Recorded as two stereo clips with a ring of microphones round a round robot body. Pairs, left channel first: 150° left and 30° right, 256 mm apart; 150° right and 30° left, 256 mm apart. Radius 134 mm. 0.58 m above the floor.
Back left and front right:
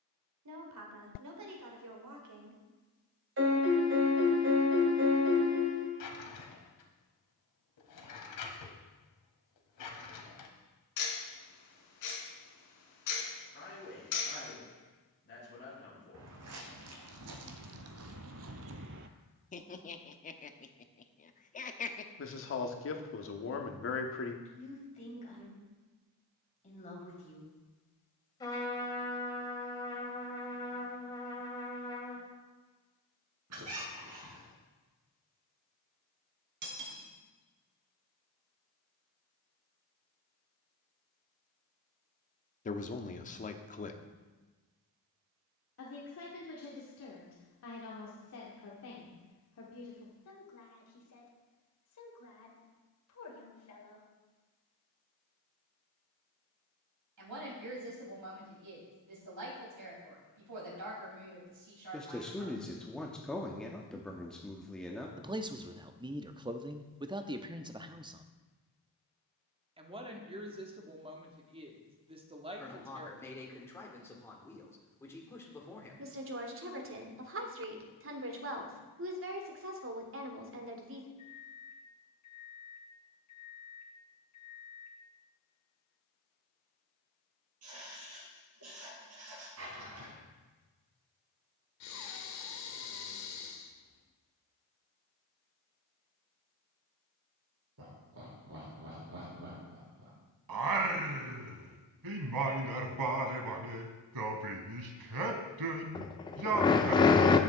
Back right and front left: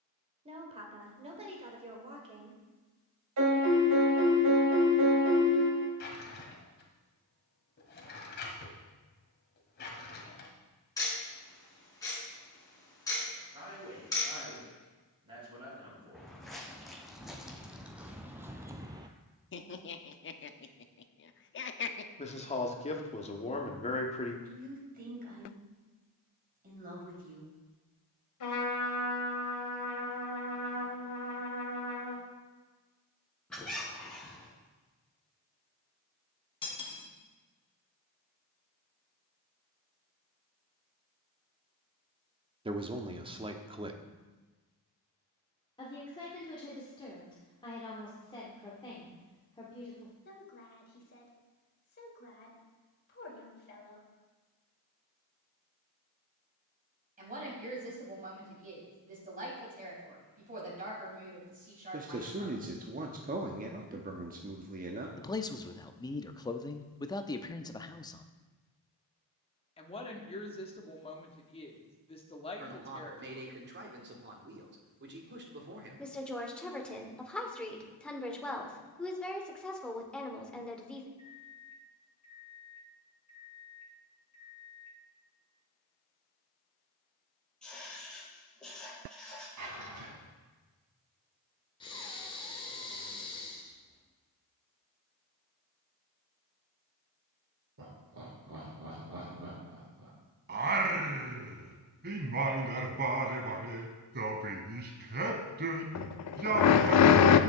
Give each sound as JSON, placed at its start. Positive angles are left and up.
{"t": 0.5, "sound": "a woman speaking", "azimuth_deg": -35, "distance_m": 2.0}
{"t": 3.4, "sound": "a piano", "azimuth_deg": 10, "distance_m": 3.5}
{"t": 6.0, "sound": "a drawer", "azimuth_deg": 160, "distance_m": 1.7}
{"t": 11.0, "sound": "ticking", "azimuth_deg": 130, "distance_m": 4.0}
{"t": 13.5, "sound": "a man speaking", "azimuth_deg": 100, "distance_m": 5.5}
{"t": 16.1, "sound": "footsteps", "azimuth_deg": -60, "distance_m": 1.9}
{"t": 19.5, "sound": "laughter", "azimuth_deg": -160, "distance_m": 0.9}
{"t": 22.2, "sound": "a man speaking", "azimuth_deg": 150, "distance_m": 1.3}
{"t": 24.4, "sound": "a woman speaking", "azimuth_deg": 85, "distance_m": 3.5}
{"t": 28.4, "sound": "a trumpet", "azimuth_deg": -135, "distance_m": 1.9}
{"t": 33.5, "sound": "a squeak", "azimuth_deg": -65, "distance_m": 5.5}
{"t": 36.6, "sound": "cutlery clinking", "azimuth_deg": -80, "distance_m": 3.0}
{"t": 42.6, "sound": "a man speaking", "azimuth_deg": 95, "distance_m": 1.0}
{"t": 45.8, "sound": "a woman speaking", "azimuth_deg": 140, "distance_m": 1.8}
{"t": 50.2, "sound": "a woman speaking", "azimuth_deg": 160, "distance_m": 3.0}
{"t": 57.2, "sound": "a woman speaking", "azimuth_deg": -30, "distance_m": 5.0}
{"t": 61.9, "sound": "a man speaking", "azimuth_deg": 65, "distance_m": 1.0}
{"t": 65.2, "sound": "a man speaking", "azimuth_deg": -90, "distance_m": 0.7}
{"t": 69.8, "sound": "a woman speaking", "azimuth_deg": -90, "distance_m": 1.6}
{"t": 72.6, "sound": "a man speaking", "azimuth_deg": 70, "distance_m": 2.0}
{"t": 76.0, "sound": "a woman speaking", "azimuth_deg": -65, "distance_m": 1.7}
{"t": 81.2, "sound": "a microwave", "azimuth_deg": 140, "distance_m": 2.0}
{"t": 87.6, "sound": "writing", "azimuth_deg": -65, "distance_m": 4.0}
{"t": 89.6, "sound": "a drawer", "azimuth_deg": 5, "distance_m": 3.5}
{"t": 91.8, "sound": "breathing", "azimuth_deg": 140, "distance_m": 1.6}
{"t": 97.8, "sound": "laughter", "azimuth_deg": -5, "distance_m": 2.0}
{"t": 100.5, "sound": "singing", "azimuth_deg": -25, "distance_m": 1.2}
{"t": 106.0, "sound": "a drill", "azimuth_deg": -135, "distance_m": 0.6}